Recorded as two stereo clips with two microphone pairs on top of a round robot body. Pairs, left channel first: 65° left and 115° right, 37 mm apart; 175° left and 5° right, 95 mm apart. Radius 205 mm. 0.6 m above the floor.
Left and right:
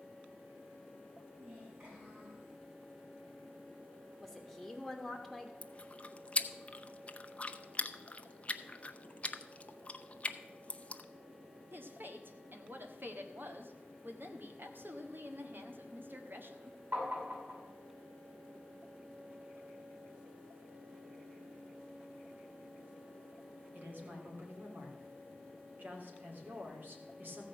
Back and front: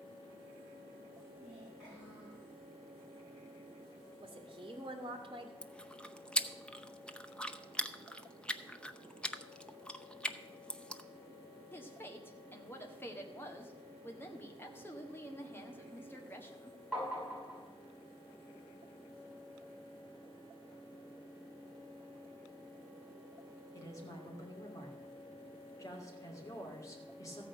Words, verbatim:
Was it he who unlocked my... His fate, and what a fate it was, would then be absolutely in the hands of Mister Gresham. It is my opening remark, just as yours is something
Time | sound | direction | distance
1.3 | a child speaking | 90° right | 6 m
4.2 | a woman speaking | 35° right | 1.6 m
5.6 | chewing | 115° left | 0.9 m
11.7 | a woman speaking | 120° right | 1.6 m
16.9 | tapping | 100° right | 6 m
23.7 | a woman speaking | 130° right | 3 m